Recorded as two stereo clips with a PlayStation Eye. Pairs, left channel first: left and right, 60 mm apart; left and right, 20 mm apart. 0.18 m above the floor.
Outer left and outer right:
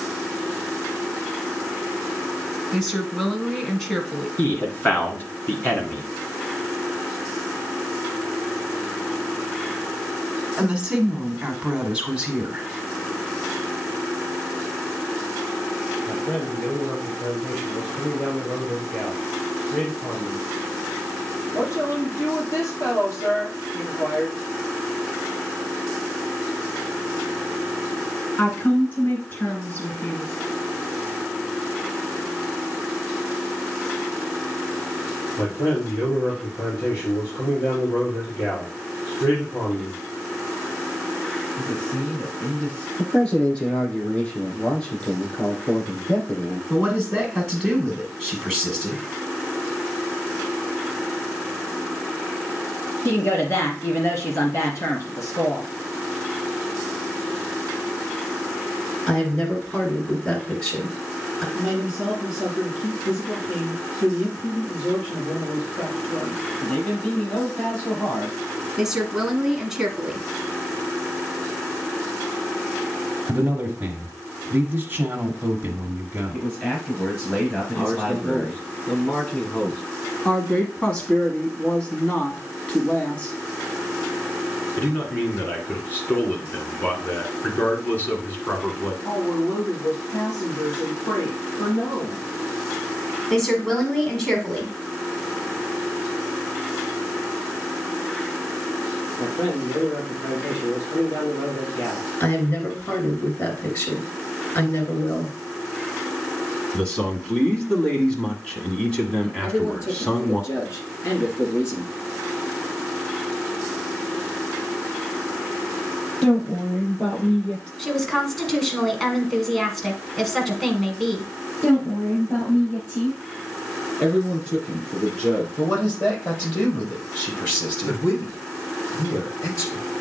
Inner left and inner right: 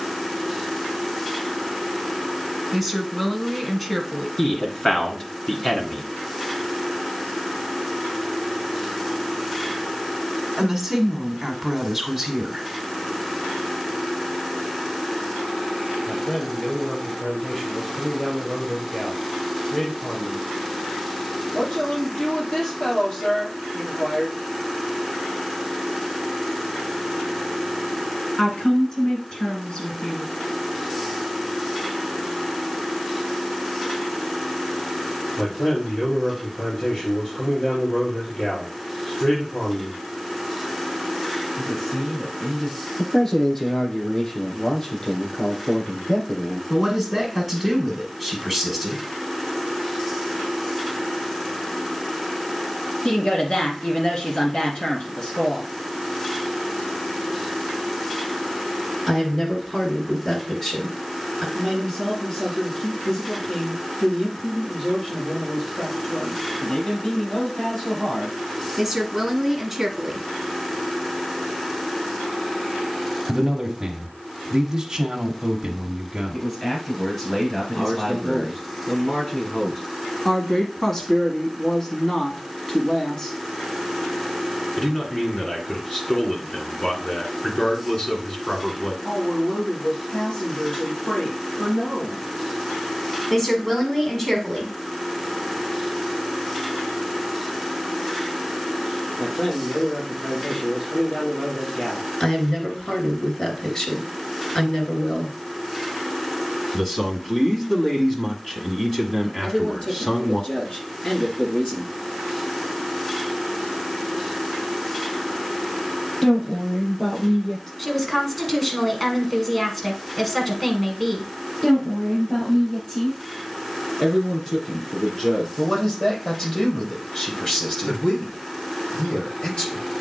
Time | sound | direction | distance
2.7 | a woman speaking | 5° left (ahead or behind) | 1.4 m
4.4 | a man speaking | 35° left (ahead or behind) | 1.5 m
10.6 | a woman speaking | 15° right (ahead or behind) | 1.3 m
16.1 | a man speaking | 30° left (ahead or behind) | 3 m
21.5 | a woman speaking | 55° left (ahead or behind) | 4 m
28.4 | a woman speaking | 30° left (ahead or behind) | 2.5 m
35.4 | a man speaking | 55° left (ahead or behind) | 4 m
41.6 | a man speaking | 20° left (ahead or behind) | 3.5 m
43.0 | a man speaking | 20° left (ahead or behind) | 6 m
46.7 | a man speaking | 10° left (ahead or behind) | 1.6 m
53.0 | a woman speaking | 55° left (ahead or behind) | 2.0 m
59.1 | a woman speaking | 25° left (ahead or behind) | 1.9 m
61.5 | a man speaking | 50° left (ahead or behind) | 3 m
66.6 | a man speaking | 30° left (ahead or behind) | 5 m
68.8 | a woman speaking | 10° right (ahead or behind) | 1.4 m
73.3 | a man speaking | 30° right (ahead or behind) | 1.2 m
76.3 | a man speaking | 25° left (ahead or behind) | 3.5 m
77.7 | a man speaking | 30° left (ahead or behind) | 5.5 m
80.2 | a woman speaking | 20° left (ahead or behind) | 1.4 m
84.8 | a man speaking | 35° left (ahead or behind) | 2.5 m
89.0 | a woman speaking | 50° left (ahead or behind) | 3.5 m
93.3 | a woman speaking | 10° left (ahead or behind) | 1.7 m
99.2 | a man speaking | 55° left (ahead or behind) | 3 m
102.2 | a woman speaking | 40° left (ahead or behind) | 2.5 m
106.7 | a man speaking | 15° left (ahead or behind) | 1.6 m
109.4 | a man speaking | 55° left (ahead or behind) | 3 m
116.2 | a woman speaking | 25° left (ahead or behind) | 5.5 m
117.8 | a woman speaking | 5° left (ahead or behind) | 1.3 m
121.6 | a woman speaking | 30° left (ahead or behind) | 4 m
124.0 | a man speaking | 20° left (ahead or behind) | 5 m
125.6 | a man speaking | 35° left (ahead or behind) | 4 m
127.8 | a man speaking | 60° left (ahead or behind) | 4 m